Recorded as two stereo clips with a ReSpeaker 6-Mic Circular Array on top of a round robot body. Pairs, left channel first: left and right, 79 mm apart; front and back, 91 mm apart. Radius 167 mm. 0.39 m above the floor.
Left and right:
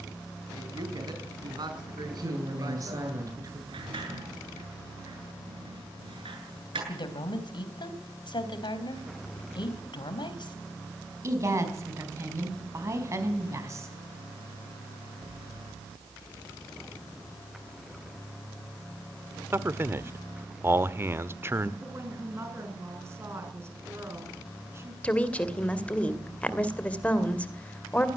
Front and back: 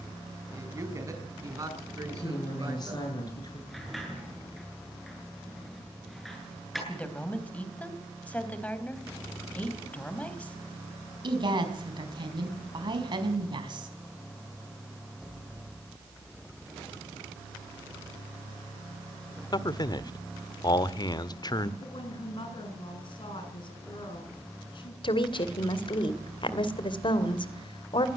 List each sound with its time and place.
0.5 s a man speaking: 125° right, 4 m
2.1 s a woman speaking: 45° right, 9 m
3.7 s a sliding door: 90° right, 8.5 m
6.9 s a woman speaking: 75° left, 3.5 m
11.2 s a woman speaking: 145° right, 5 m
15.2 s an explosion: 95° right, 8.5 m
19.5 s a man speaking: 35° right, 1.5 m
21.8 s a woman speaking: 35° right, 6.5 m
25.0 s a woman speaking: 20° left, 2.5 m